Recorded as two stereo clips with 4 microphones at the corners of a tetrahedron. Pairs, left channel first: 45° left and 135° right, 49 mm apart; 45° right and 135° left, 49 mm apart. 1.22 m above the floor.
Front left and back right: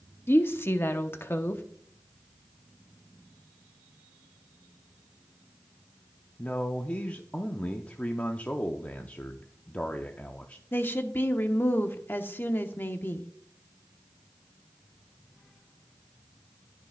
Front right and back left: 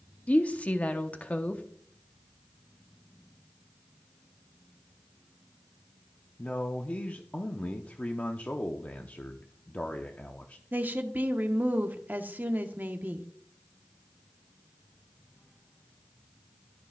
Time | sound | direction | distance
0.3 | a woman speaking | 10° left | 0.7 m
6.4 | a man speaking | 5° right | 0.6 m
10.7 | a woman speaking | 90° left | 0.9 m